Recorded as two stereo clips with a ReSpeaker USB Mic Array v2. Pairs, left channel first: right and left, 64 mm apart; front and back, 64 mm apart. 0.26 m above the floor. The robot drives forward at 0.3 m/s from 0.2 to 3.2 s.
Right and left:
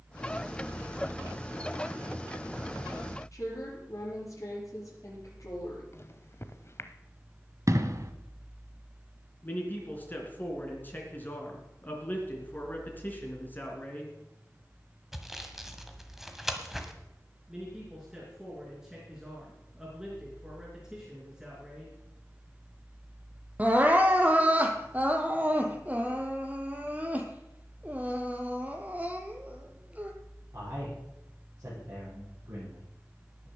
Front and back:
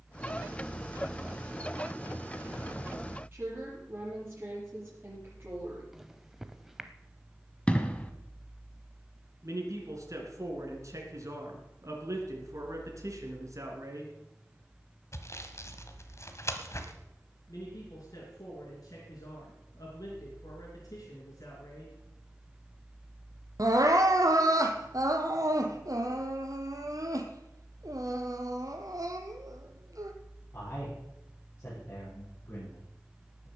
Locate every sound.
3.3 s a woman speaking: 130° right, 7 m
5.9 s a microwave: 100° right, 0.9 m
7.7 s an explosion: 70° left, 1.0 m
9.4 s a man speaking: 150° right, 3 m
15.1 s sawing: 5° left, 1.3 m
17.5 s a man speaking: 10° left, 4.5 m
23.6 s crying: 155° left, 1.5 m
30.5 s a man speaking: 50° left, 9.5 m